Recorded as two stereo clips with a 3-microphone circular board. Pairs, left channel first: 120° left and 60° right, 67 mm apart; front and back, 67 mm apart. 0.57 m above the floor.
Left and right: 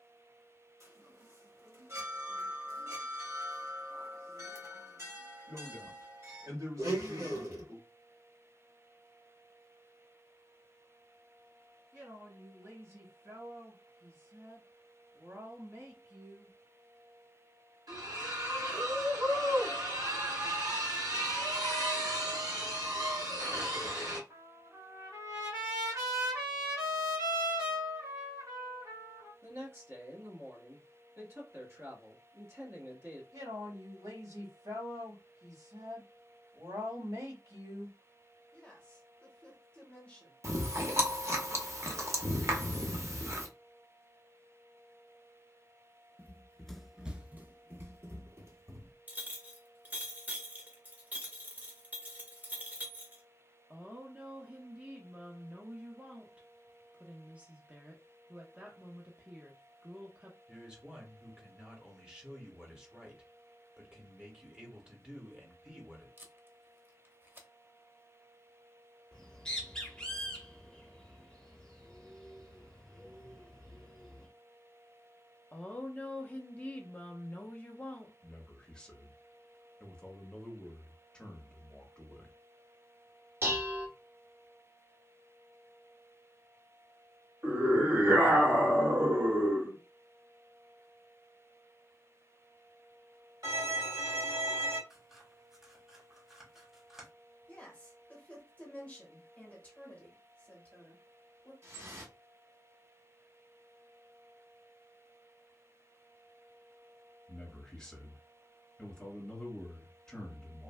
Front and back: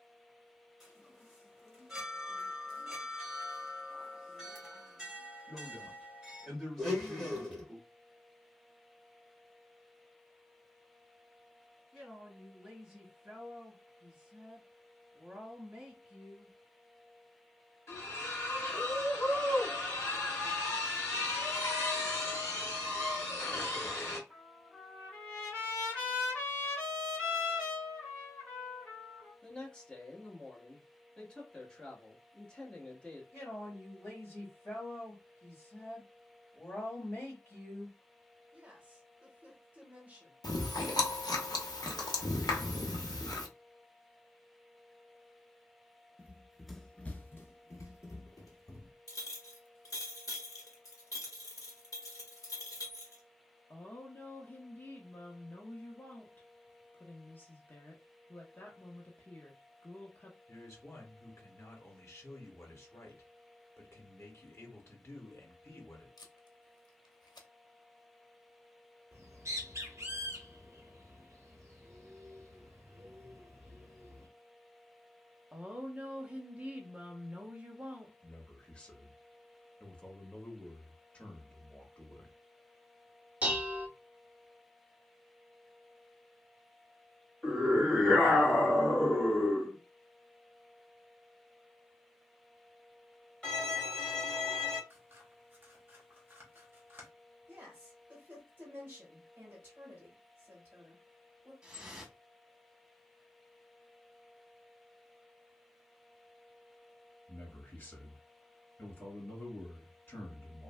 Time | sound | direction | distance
0.8 | a chime | 95° right | 1.4 m
5.5 | a man speaking | 85° right | 2 m
6.8 | a blender | 85° right | 1.7 m
11.9 | a woman speaking | 90° right | 1.8 m
17.9 | a splash | 50° right | 1.5 m
24.3 | a trumpet | 70° right | 2.0 m
29.4 | a man speaking | 70° right | 1.2 m
33.3 | a woman speaking | 55° right | 2 m
38.5 | a woman speaking | 160° left | 1.1 m
40.4 | chewing | 15° right | 0.7 m
46.2 | running footsteps | 140° left | 0.5 m
49.1 | a clink | straight ahead | 0.9 m
53.7 | a woman speaking | 15° right | 0.7 m
60.5 | a man speaking | 15° left | 1.1 m
66.2 | tape being pulled | straight ahead | 0.6 m
69.1 | a bird | 165° right | 0.8 m
75.5 | a woman speaking | 140° left | 0.6 m
78.2 | a man speaking | 55° left | 0.8 m
83.4 | dishes clattering | 110° right | 0.8 m
87.4 | a scream | 80° right | 1.7 m
93.4 | a violin | 80° right | 2.5 m
94.9 | scissors | 140° right | 1.2 m
97.5 | a woman speaking | 165° left | 1.2 m
101.6 | dripping | 105° right | 0.8 m
107.3 | a man speaking | 50° left | 1.4 m